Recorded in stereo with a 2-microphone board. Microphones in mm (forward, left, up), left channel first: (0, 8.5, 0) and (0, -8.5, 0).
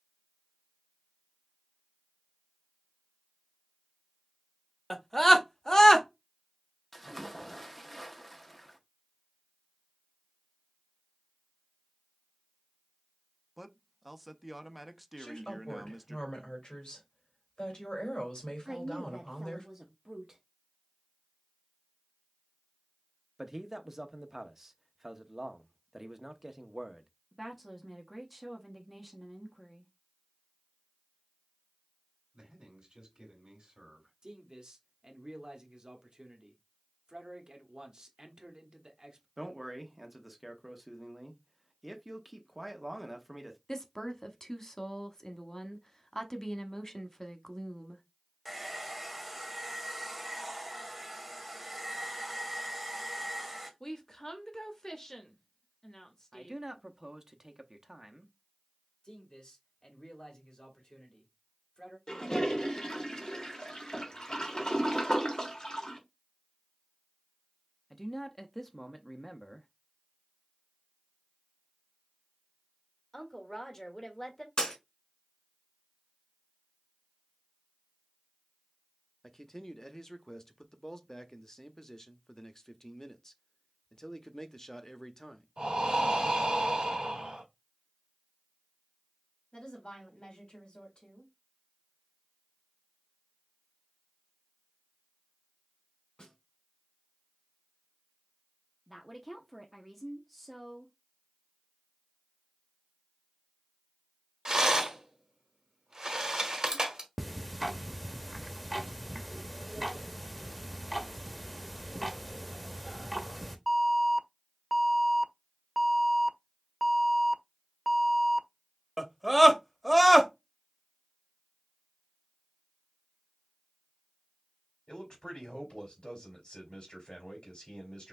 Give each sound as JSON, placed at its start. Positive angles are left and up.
{"t": 4.9, "sound": "a scream", "side_deg": 10, "distance_m": 0.8}
{"t": 6.9, "sound": "a splash", "side_deg": 15, "distance_m": 0.9}
{"t": 13.6, "sound": "a man speaking", "side_deg": -15, "distance_m": 0.6}
{"t": 15.2, "sound": "a woman speaking", "side_deg": 60, "distance_m": 3.0}
{"t": 18.6, "sound": "a woman speaking", "side_deg": -35, "distance_m": 0.8}
{"t": 23.4, "sound": "a man speaking", "side_deg": -30, "distance_m": 0.7}
{"t": 27.3, "sound": "a woman speaking", "side_deg": -10, "distance_m": 1.1}
{"t": 32.3, "sound": "a man speaking", "side_deg": -60, "distance_m": 2.5}
{"t": 34.2, "sound": "a man speaking", "side_deg": -50, "distance_m": 1.1}
{"t": 39.4, "sound": "a man speaking", "side_deg": -10, "distance_m": 1.0}
{"t": 43.7, "sound": "a woman speaking", "side_deg": 30, "distance_m": 0.9}
{"t": 48.5, "sound": "a hair dryer", "side_deg": -10, "distance_m": 1.6}
{"t": 53.8, "sound": "a woman speaking", "side_deg": 35, "distance_m": 0.9}
{"t": 56.3, "sound": "a man speaking", "side_deg": -40, "distance_m": 0.7}
{"t": 59.0, "sound": "a man speaking", "side_deg": 50, "distance_m": 2.0}
{"t": 62.1, "sound": "a toilet flushing", "side_deg": 50, "distance_m": 1.4}
{"t": 67.9, "sound": "a man speaking", "side_deg": 15, "distance_m": 0.6}
{"t": 73.1, "sound": "a woman speaking", "side_deg": 25, "distance_m": 1.8}
{"t": 74.6, "sound": "breaking glass", "side_deg": 50, "distance_m": 3.5}
{"t": 79.2, "sound": "a man speaking", "side_deg": 30, "distance_m": 0.7}
{"t": 85.6, "sound": "breathing", "side_deg": -80, "distance_m": 1.9}
{"t": 89.5, "sound": "a woman speaking", "side_deg": 65, "distance_m": 2.5}
{"t": 96.2, "sound": "a snare drum", "side_deg": 65, "distance_m": 3.0}
{"t": 98.9, "sound": "a woman speaking", "side_deg": 5, "distance_m": 0.8}
{"t": 104.5, "sound": "a rattle", "side_deg": -50, "distance_m": 1.0}
{"t": 107.2, "sound": "ticking", "side_deg": 0, "distance_m": 0.9}
{"t": 113.7, "sound": "an alarm", "side_deg": 0, "distance_m": 0.6}
{"t": 119.0, "sound": "a scream", "side_deg": -5, "distance_m": 0.8}
{"t": 124.9, "sound": "a man speaking", "side_deg": 60, "distance_m": 3.0}